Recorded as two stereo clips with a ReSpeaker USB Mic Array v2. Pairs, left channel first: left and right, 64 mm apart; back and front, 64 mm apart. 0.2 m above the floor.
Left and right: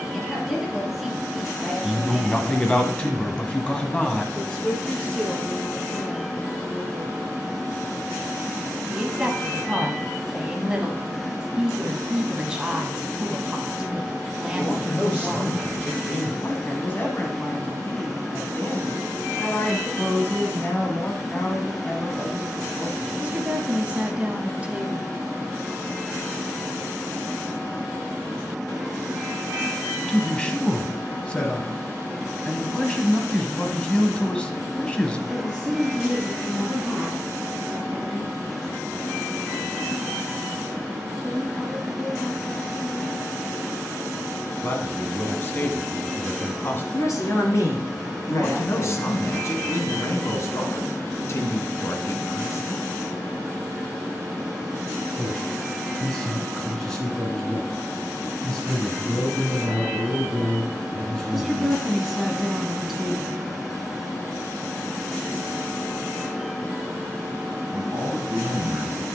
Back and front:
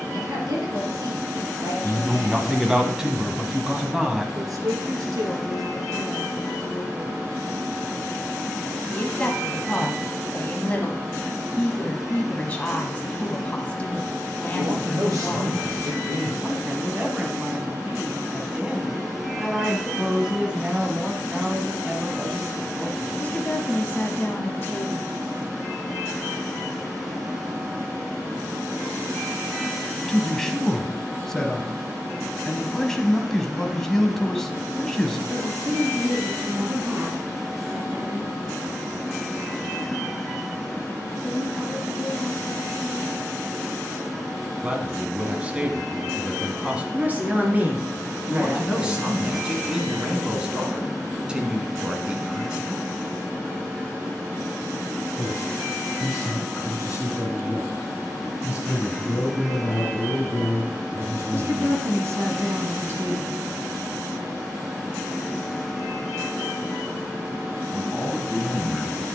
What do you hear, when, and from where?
0.1 s a woman speaking: straight ahead, 5.5 m
1.8 s a man speaking: 65° left, 1.0 m
4.3 s a woman speaking: 15° left, 4 m
8.9 s a woman speaking: 150° right, 1.1 m
14.5 s a man speaking: 25° left, 5 m
16.4 s a man speaking: 65° left, 1.9 m
23.2 s a woman speaking: 140° right, 1.1 m
30.1 s a man speaking: 110° left, 1.0 m
35.3 s a woman speaking: 10° right, 3 m
41.2 s a woman speaking: 90° left, 1.8 m
44.6 s a man speaking: 60° left, 1.3 m
46.9 s a man speaking: 60° left, 2.5 m
48.3 s a man speaking: 70° left, 1.8 m
55.2 s a man speaking: 165° left, 2.5 m
61.3 s a woman speaking: 5° right, 1.6 m
67.7 s a man speaking: 75° right, 2.5 m